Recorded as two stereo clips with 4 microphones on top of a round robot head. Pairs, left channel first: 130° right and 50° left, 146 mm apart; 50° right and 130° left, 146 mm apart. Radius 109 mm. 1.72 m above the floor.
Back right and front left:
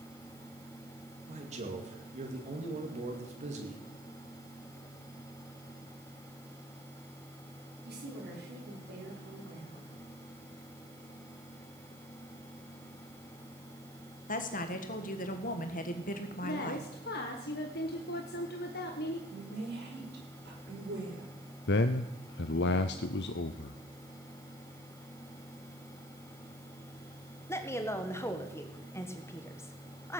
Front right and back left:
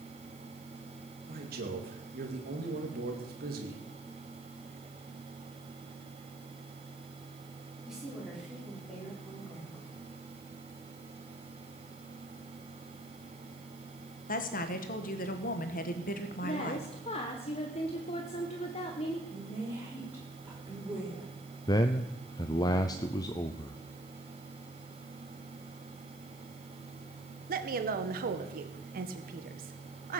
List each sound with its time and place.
1.3 s a man speaking: 100° left, 2.5 m
7.8 s a woman speaking: 40° left, 6 m
14.3 s a woman speaking: 90° right, 1.4 m
16.4 s a woman speaking: 105° right, 1.2 m
19.3 s a woman speaking: 50° left, 7.5 m
21.7 s a man speaking: 120° right, 0.5 m
27.5 s a woman speaking: 160° left, 1.5 m